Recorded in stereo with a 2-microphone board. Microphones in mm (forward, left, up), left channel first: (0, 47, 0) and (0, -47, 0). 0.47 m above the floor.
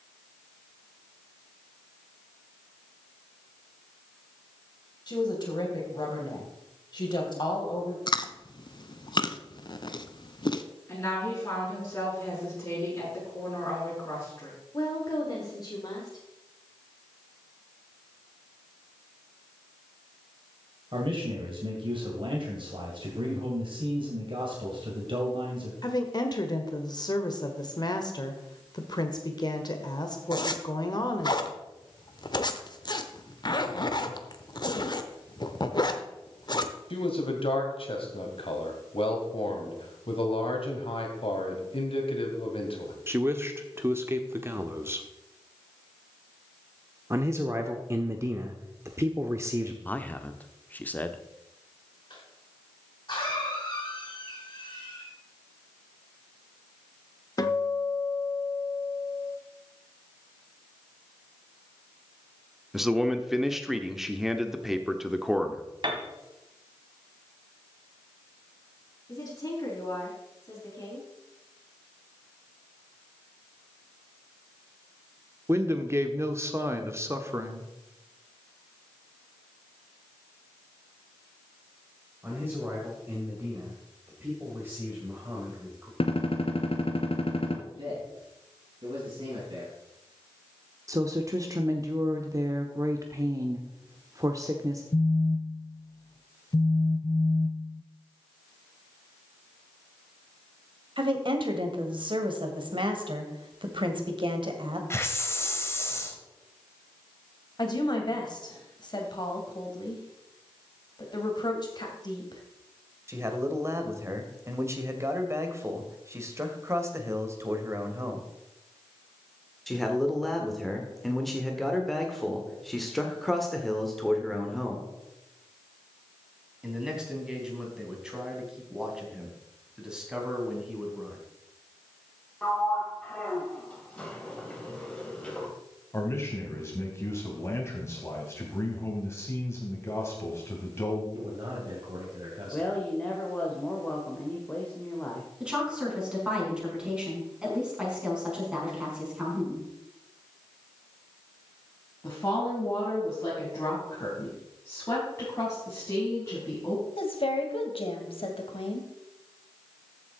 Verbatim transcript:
She was a terrific rubberneck. She jumped all over, and now he found himself hesitating at the corner of a cross street. Well, go then, since you must. Our missionaries make use of lantern slides to bring home the scenes in the Gospels to the dull minds of... Having entered into the service of this master, the prince began to ask what was going on in He was of a dark chestnut color, well-formed, with a large and high forehead, indicative of intellect. She wished to escape the gallows. On his arrival in Medina, the people received... I haven't, she said. As the woman finished reading, she handed the paper to the coroner. Is it a tinker you are, says the king? Wyndham gave no sign of suffering. On his arrival in Medina, the people received Muhammad with grief. It was the same affair. So Sir Tristram endured their great pain for sickness. Having entered into the service of this master, the prince began to ask. I do my best, said Paul coldly, but the reproach cut deep. She had a little lad with her, and when she had got her bag full, she struck across the hills toward her own home. She had a little lad with her, and when she had got her bag full, she struck across the hills toward her own home. In the next engagement, they would try to keep watch of him, to discover when he would run. Our missionaries make use of lantern slides to bring home the scenes in the Gospels to the dull... It would not have been according to their custom. Well, you never was more welcome any place in your life. The chalk surface defied interpretation, at least by skill such as that of Cassius Calhoun. The falling water was like a drop curtain, swept across the stage of the oak. That's very good, Jan, said the queen.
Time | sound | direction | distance
5.1 | a woman speaking | 50° left (ahead or behind) | 3 m
8.1 | chewing | 50° left (ahead or behind) | 0.7 m
10.9 | a woman speaking | 25° left (ahead or behind) | 6 m
14.7 | a woman speaking | 40° left (ahead or behind) | 1.8 m
20.9 | a man speaking | 60° right (ahead or behind) | 2 m
25.8 | a woman speaking | 45° left (ahead or behind) | 1.4 m
30.3 | a zipper | 50° left (ahead or behind) | 0.8 m
36.9 | a man speaking | 70° left (ahead or behind) | 2.5 m
43.1 | a man speaking | 25° right (ahead or behind) | 1.1 m
47.1 | a man speaking | 30° right (ahead or behind) | 0.8 m
49.9 | a man speaking | 20° left (ahead or behind) | 0.8 m
52.1 | a cough | 50° left (ahead or behind) | 4 m
57.4 | a guitar | 40° left (ahead or behind) | 1.2 m
62.7 | a man speaking | 5° right (ahead or behind) | 0.8 m
65.8 | a piano | 55° right (ahead or behind) | 1.8 m
69.1 | a woman speaking | 35° left (ahead or behind) | 5 m
75.5 | a man speaking | 30° right (ahead or behind) | 1.1 m
82.2 | a man speaking | 25° right (ahead or behind) | 2.5 m
86.0 | a gunshot | 75° left (ahead or behind) | 1.4 m
87.7 | a man speaking | 55° right (ahead or behind) | 4 m
90.9 | a woman speaking | 35° right (ahead or behind) | 1.0 m
94.9 | a phone buzzing | 40° left (ahead or behind) | 0.7 m
101.0 | a woman speaking | 60° right (ahead or behind) | 2.0 m
104.9 | a hiss | 25° left (ahead or behind) | 1.3 m
107.6 | a woman speaking | 50° left (ahead or behind) | 2.5 m
113.1 | a man speaking | 30° right (ahead or behind) | 1.8 m
119.7 | a man speaking | centre (ahead or behind) | 1.5 m
126.6 | a man speaking | 5° right (ahead or behind) | 3 m
132.4 | a sliding door | 10° left (ahead or behind) | 2.5 m
135.9 | a man speaking | 25° left (ahead or behind) | 3 m
141.1 | a man speaking | 45° right (ahead or behind) | 3 m
142.5 | a man speaking | 15° left (ahead or behind) | 1.5 m
145.4 | a woman speaking | 10° right (ahead or behind) | 5.5 m
152.0 | a woman speaking | 30° left (ahead or behind) | 3 m
157.0 | a woman speaking | 70° left (ahead or behind) | 2 m